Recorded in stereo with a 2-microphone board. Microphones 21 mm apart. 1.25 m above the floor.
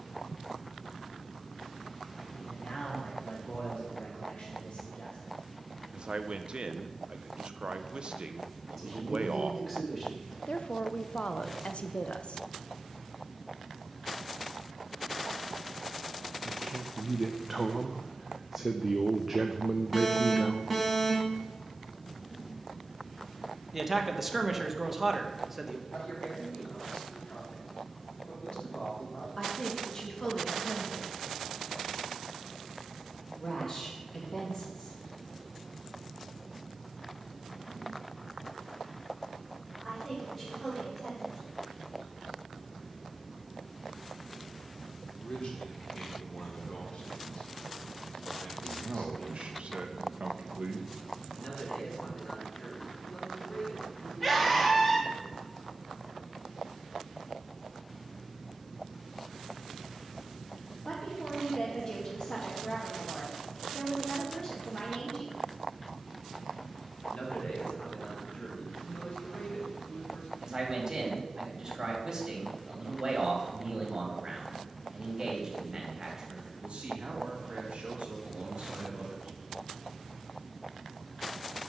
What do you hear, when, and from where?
2.3 s a man speaking: 65° left (ahead or behind), 1.3 m
5.9 s a man speaking: 50° right (ahead or behind), 0.7 m
8.7 s a man speaking: 20° left (ahead or behind), 4 m
10.5 s a woman speaking: 65° left (ahead or behind), 0.6 m
16.4 s a man speaking: 5° right (ahead or behind), 0.5 m
19.9 s an alarm: 5° left (ahead or behind), 2 m
23.7 s a man speaking: 15° right (ahead or behind), 0.9 m
25.9 s a man speaking: 70° left (ahead or behind), 2.5 m
29.4 s a woman speaking: 30° left (ahead or behind), 1.7 m
33.4 s a woman speaking: 30° left (ahead or behind), 1.9 m
39.8 s a woman speaking: 10° left (ahead or behind), 3 m
45.2 s a man speaking: 60° left (ahead or behind), 3 m
48.6 s a man speaking: 85° right, 1.2 m
51.3 s a man speaking: 30° left (ahead or behind), 3 m
54.2 s a scream: 10° left (ahead or behind), 2.5 m
60.9 s a woman speaking: 40° left (ahead or behind), 1.8 m
67.1 s a man speaking: 65° left (ahead or behind), 2 m
70.4 s a man speaking: 25° right (ahead or behind), 2.5 m
76.6 s a man speaking: 85° right, 1.9 m